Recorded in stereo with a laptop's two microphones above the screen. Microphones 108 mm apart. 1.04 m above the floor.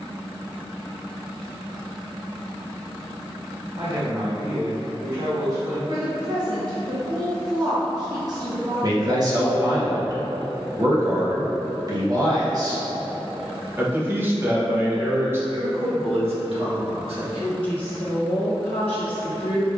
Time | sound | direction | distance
3.8 | a man speaking | 55° right (ahead or behind) | 1.3 m
5.9 | a woman speaking | 40° right (ahead or behind) | 0.7 m
8.8 | a man speaking | 40° right (ahead or behind) | 0.8 m
13.8 | a man speaking | 20° right (ahead or behind) | 0.9 m
15.5 | a man speaking | 70° right (ahead or behind) | 1.0 m
17.6 | a woman speaking | 60° left (ahead or behind) | 0.9 m